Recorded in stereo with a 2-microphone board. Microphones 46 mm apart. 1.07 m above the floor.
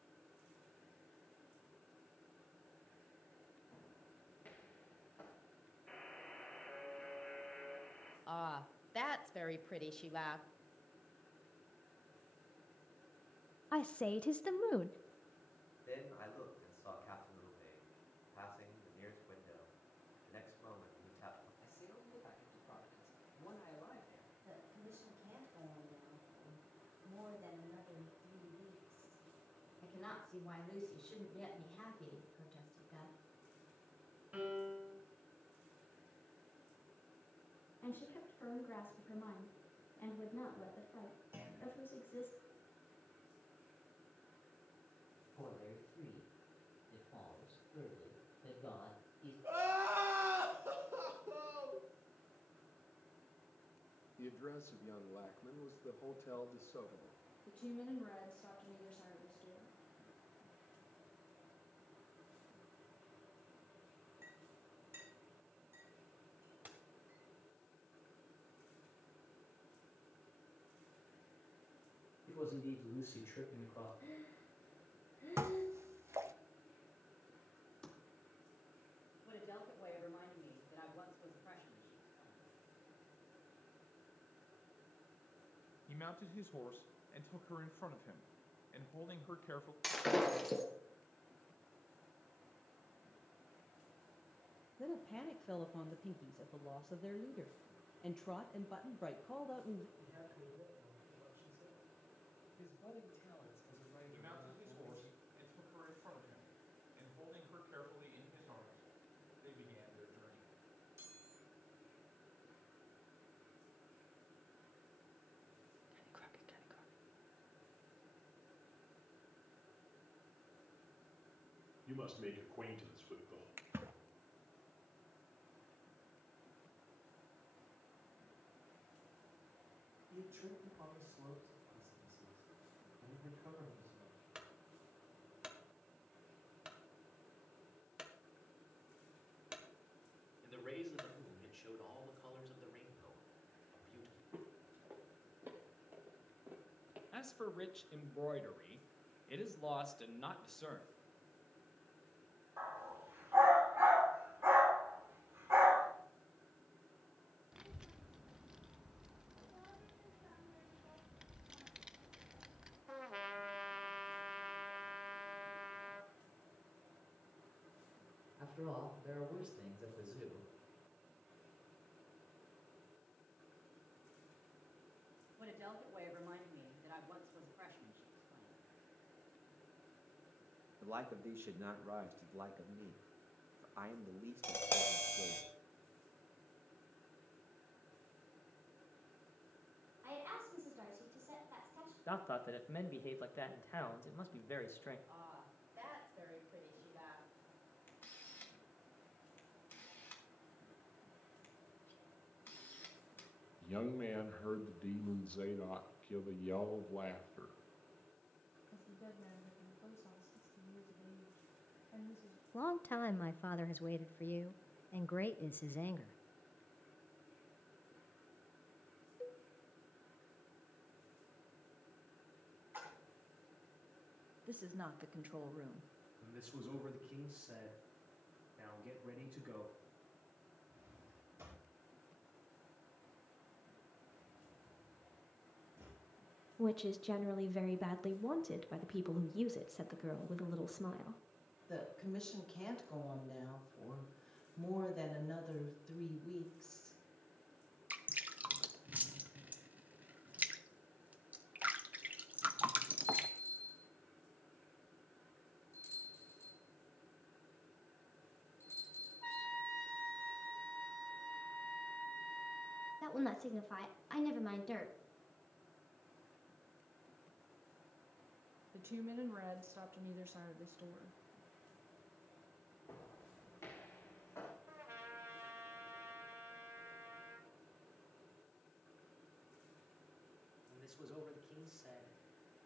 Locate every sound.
3.7 s footsteps: 45° left (ahead or behind), 4.5 m; by 5.3 s 50° left (ahead or behind), 3.5 m
5.9 s a buzzer: 15° left (ahead or behind), 4 m
8.3 s a woman speaking: 15° left (ahead or behind), 0.8 m
13.7 s a woman speaking: 30° left (ahead or behind), 0.5 m
15.9 s a man speaking: 80° left, 3.5 m
21.6 s a man speaking: 85° left, 8 m
24.4 s a woman speaking: 85° right, 5.5 m
29.8 s a woman speaking: 25° left (ahead or behind), 4 m
34.3 s a piano: 30° right (ahead or behind), 4.5 m
37.8 s a woman speaking: 55° left (ahead or behind), 7 m
41.3 s a clunk: 60° right (ahead or behind), 5 m
45.4 s a man speaking: 60° left (ahead or behind), 4 m
49.4 s crying: 70° right (ahead or behind), 2 m
54.2 s a man speaking: 75° left (ahead or behind), 1.3 m
57.5 s a woman speaking: 30° left (ahead or behind), 2 m
64.2 s a clink: 75° right (ahead or behind), 5.5 m
66.7 s a dropped coin: 40° right (ahead or behind), 1.6 m
72.3 s a man speaking: 85° left, 6 m
74.0 s breathing: 65° left (ahead or behind), 2.5 m
75.4 s dishes clattering: 80° right, 0.5 m
77.8 s typing on a keyboard: 15° left (ahead or behind), 2.5 m
79.2 s a woman speaking: 75° left (ahead or behind), 5.5 m
85.9 s a man speaking: 55° left (ahead or behind), 0.8 m
89.8 s breaking glass: centre (ahead or behind), 2.5 m
94.8 s a woman speaking: 15° left (ahead or behind), 0.7 m
100.0 s a man speaking: 70° right (ahead or behind), 8 m
102.6 s a man speaking: 80° left, 6 m
104.1 s a man speaking: 65° right (ahead or behind), 5 m
111.0 s a chime: 70° right (ahead or behind), 6 m
115.9 s whispering: 25° right (ahead or behind), 0.8 m
121.9 s a man speaking: 30° right (ahead or behind), 3 m
123.6 s a splash: 60° right (ahead or behind), 0.7 m
130.1 s a man speaking: 70° right (ahead or behind), 7.5 m
134.3 s a clunk: 20° right (ahead or behind), 1.6 m
140.4 s a man speaking: centre (ahead or behind), 3 m
144.3 s footsteps: 55° right (ahead or behind), 2.5 m; by 147.0 s 35° right (ahead or behind), 1.5 m
147.1 s a man speaking: 10° left (ahead or behind), 1.2 m
152.6 s a dog barking: 85° right, 7.5 m
157.5 s a child speaking: 15° right (ahead or behind), 0.6 m
162.9 s a trumpet: 10° right (ahead or behind), 0.7 m
168.4 s a man speaking: 25° right (ahead or behind), 3.5 m
175.4 s a woman speaking: 65° right (ahead or behind), 2 m
180.8 s a man speaking: 65° right (ahead or behind), 1.2 m
184.4 s tapping: 60° left (ahead or behind), 1.5 m
190.0 s a woman speaking: 65° right (ahead or behind), 5.5 m
192.1 s a man speaking: 65° left (ahead or behind), 1.1 m
195.1 s a woman speaking: 70° right (ahead or behind), 5.5 m
197.9 s a camera shutter: 50° left (ahead or behind), 1.6 m
203.6 s a man speaking: 30° left (ahead or behind), 1.2 m
208.7 s a woman speaking: 80° left, 6 m
212.5 s a woman speaking: 50° left (ahead or behind), 0.5 m
219.2 s a cowbell: 20° left (ahead or behind), 1.1 m
222.7 s a splash: 50° right (ahead or behind), 3 m
224.5 s a woman speaking: 35° right (ahead or behind), 0.9 m
226.2 s a man speaking: 45° right (ahead or behind), 2 m
230.7 s a drawer: 80° right, 6 m
236.6 s a woman speaking: centre (ahead or behind), 0.7 m
241.7 s a woman speaking: 15° left (ahead or behind), 4 m
247.9 s dripping: 35° right (ahead or behind), 0.6 m
253.0 s a bell: 80° left, 7 m
259.2 s a trumpet: 40° left (ahead or behind), 4 m
263.0 s a woman speaking: 5° left (ahead or behind), 1.5 m
268.7 s a woman speaking: 65° right (ahead or behind), 1.2 m
272.9 s footsteps: 80° left, 8 m
274.7 s a trumpet: 75° right (ahead or behind), 2.0 m
280.7 s a man speaking: 10° right (ahead or behind), 2.5 m